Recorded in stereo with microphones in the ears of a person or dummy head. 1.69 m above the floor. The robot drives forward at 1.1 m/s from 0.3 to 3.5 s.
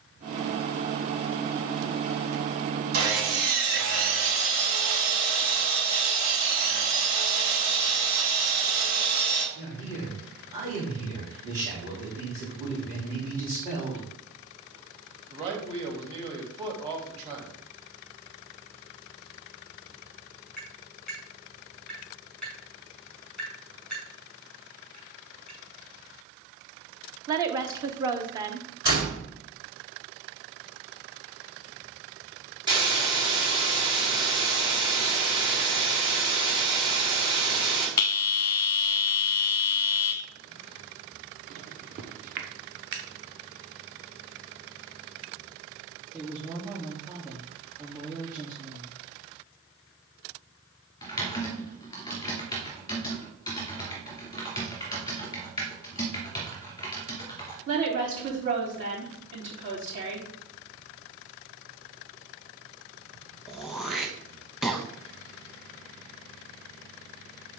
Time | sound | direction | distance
2.9 | sawing | 85° right | 3 m
9.6 | a man speaking | 20° right (ahead or behind) | 3 m
15.3 | a man speaking | 30° right (ahead or behind) | 3 m
20.6 | tapping | 5° left (ahead or behind) | 5 m
27.3 | a woman speaking | 25° right (ahead or behind) | 1.1 m
28.9 | a door slam | 25° right (ahead or behind) | 4.5 m
32.7 | a hiss | 30° right (ahead or behind) | 4.5 m
38.0 | a bell | 20° left (ahead or behind) | 0.6 m
41.5 | a microwave | 50° right (ahead or behind) | 1.1 m
42.9 | scissors | 50° right (ahead or behind) | 1.5 m
46.1 | a woman speaking | 15° right (ahead or behind) | 3 m
51.0 | typing on a keyboard | 20° left (ahead or behind) | 2.5 m
57.7 | a woman speaking | 80° right | 3.5 m
63.5 | throat clearing | centre (ahead or behind) | 1.0 m